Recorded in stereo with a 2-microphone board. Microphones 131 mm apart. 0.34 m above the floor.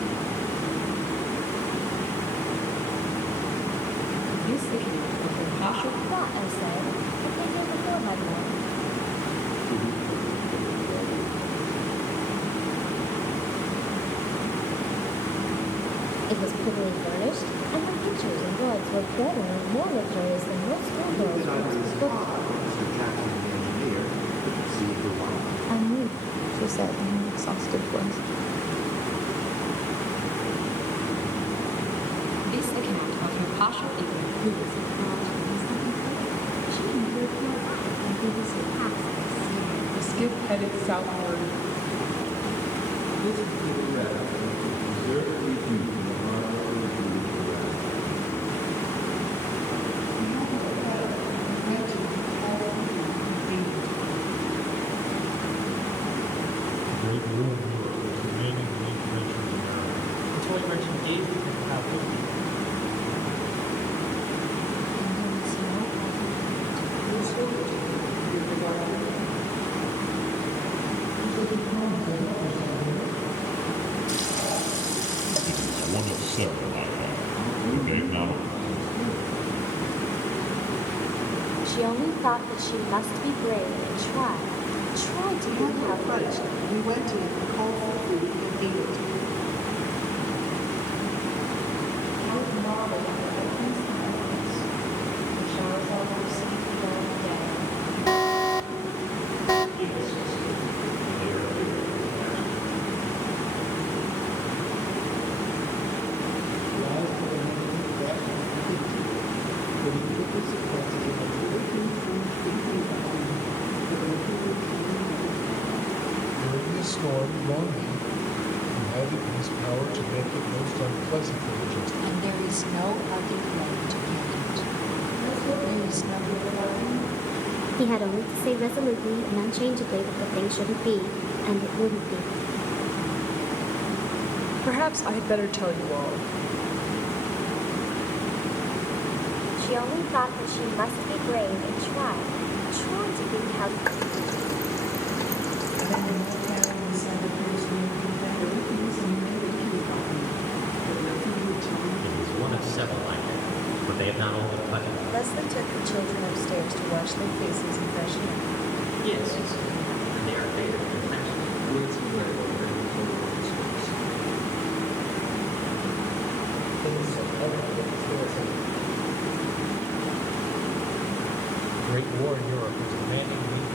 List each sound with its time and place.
4.4 s a woman speaking: 80° left, 7 m
6.1 s a woman speaking: 40° left (ahead or behind), 1.4 m
9.7 s a man speaking: 80° left, 6.5 m
16.3 s a woman speaking: 45° left (ahead or behind), 1.2 m
21.1 s a man speaking: 20° right (ahead or behind), 4 m
25.7 s a woman speaking: 25° left (ahead or behind), 1.1 m
32.5 s a woman speaking: 40° right (ahead or behind), 3 m
34.4 s a woman speaking: 20° left (ahead or behind), 4.5 m
39.9 s a woman speaking: 5° right (ahead or behind), 2 m
43.2 s a man speaking: 55° left (ahead or behind), 4.5 m
50.2 s a woman speaking: 55° left (ahead or behind), 6 m
56.9 s a man speaking: 45° right (ahead or behind), 3 m
60.3 s a woman speaking: 30° right (ahead or behind), 2.5 m
65.0 s a woman speaking: 40° left (ahead or behind), 2 m
67.1 s a woman speaking: 75° left (ahead or behind), 7 m
71.2 s a man speaking: 55° left (ahead or behind), 9.5 m
74.1 s frying: 85° left, 2 m
75.5 s a man speaking: 55° right (ahead or behind), 2.5 m
77.3 s a man speaking: 50° left (ahead or behind), 3.5 m
81.7 s a woman speaking: 30° left (ahead or behind), 1.5 m
85.5 s a woman speaking: 30° right (ahead or behind), 3.5 m
92.1 s a woman speaking: 80° left, 7.5 m
98.1 s an alarm: 30° left (ahead or behind), 0.9 m
99.8 s a man speaking: 80° left, 8 m
106.7 s a man speaking: 35° left (ahead or behind), 8.5 m
111.4 s a woman speaking: 75° left (ahead or behind), 4 m
116.4 s a man speaking: 35° left (ahead or behind), 1.8 m
122.0 s a woman speaking: 35° right (ahead or behind), 1.6 m
125.2 s a woman speaking: 55° left (ahead or behind), 9 m
127.8 s a woman speaking: 10° left (ahead or behind), 0.9 m
134.7 s a woman speaking: 15° left (ahead or behind), 1.0 m
139.6 s a woman speaking: 20° left (ahead or behind), 1.2 m
143.9 s a running tap: 25° left (ahead or behind), 0.5 m
145.8 s a woman speaking: 60° left (ahead or behind), 7 m
148.4 s a woman speaking: 65° left (ahead or behind), 2.5 m
152.0 s a man speaking: 25° right (ahead or behind), 4.5 m
155.1 s a woman speaking: 35° left (ahead or behind), 1.9 m
159.0 s a man speaking: 70° left (ahead or behind), 5 m
161.6 s a man speaking: 55° left (ahead or behind), 3 m
166.7 s a man speaking: 70° left (ahead or behind), 7.5 m
171.8 s a man speaking: 25° right (ahead or behind), 1.7 m